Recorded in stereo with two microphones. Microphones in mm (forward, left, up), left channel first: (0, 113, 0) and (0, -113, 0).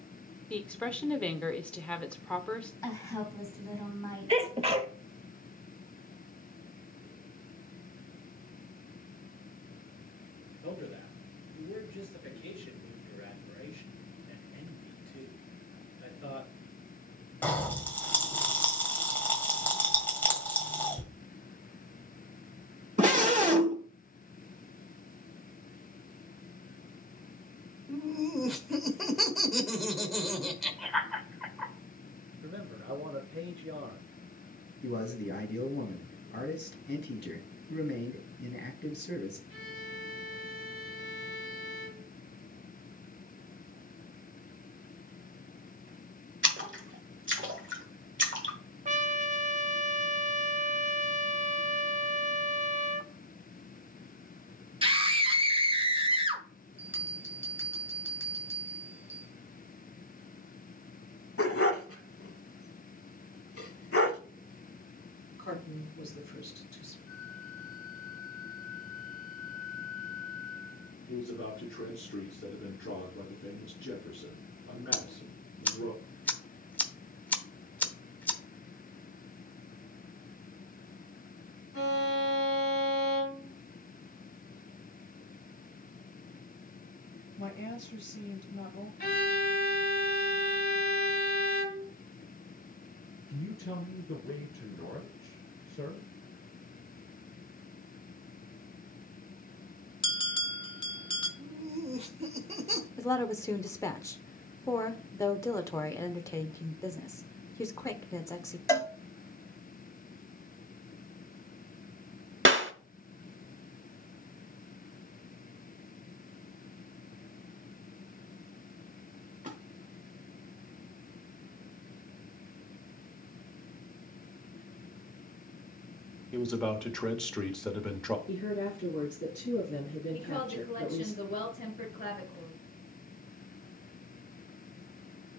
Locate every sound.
0.5 s a woman speaking: 5° left (ahead or behind), 0.9 m
2.8 s a woman speaking: 15° left (ahead or behind), 3 m
4.3 s a sneeze: 25° right (ahead or behind), 1.2 m
10.6 s a man speaking: 60° left (ahead or behind), 6 m
17.4 s a pop: 10° left (ahead or behind), 1.7 m
23.0 s a scream: 35° right (ahead or behind), 1.5 m
27.9 s laughter: centre (ahead or behind), 1.7 m
32.4 s a man speaking: 50° right (ahead or behind), 1.2 m
34.8 s a man speaking: 50° left (ahead or behind), 2.5 m
39.5 s a violin: 65° left (ahead or behind), 6.5 m
46.4 s a splash: 55° right (ahead or behind), 1.6 m
48.9 s a trumpet: 35° right (ahead or behind), 0.5 m
54.8 s a scream: 25° right (ahead or behind), 0.9 m
56.8 s a bell: 60° left (ahead or behind), 4.5 m
61.4 s a dog barking: 80° left, 0.8 m
65.4 s a woman speaking: 55° left (ahead or behind), 4 m
67.1 s a flute: 45° left (ahead or behind), 6 m
71.1 s a man speaking: 60° left (ahead or behind), 4 m
74.9 s ticking: 10° left (ahead or behind), 0.9 m
81.7 s a violin: 75° left (ahead or behind), 4.5 m
87.4 s a woman speaking: 55° left (ahead or behind), 1.8 m
89.0 s a violin: 50° left (ahead or behind), 1.3 m
93.3 s a man speaking: 70° left (ahead or behind), 6 m
100.0 s a bell: 20° left (ahead or behind), 0.8 m
101.4 s laughter: 25° right (ahead or behind), 1.2 m
103.0 s a woman speaking: 15° left (ahead or behind), 0.9 m
108.7 s a cowbell: 15° left (ahead or behind), 0.6 m
112.5 s a clap: 60° right (ahead or behind), 1.0 m
119.4 s a splash: 35° right (ahead or behind), 1.3 m
126.3 s a man speaking: 5° left (ahead or behind), 1.1 m
128.3 s a woman speaking: 55° left (ahead or behind), 6.5 m
130.1 s a woman speaking: 40° left (ahead or behind), 5 m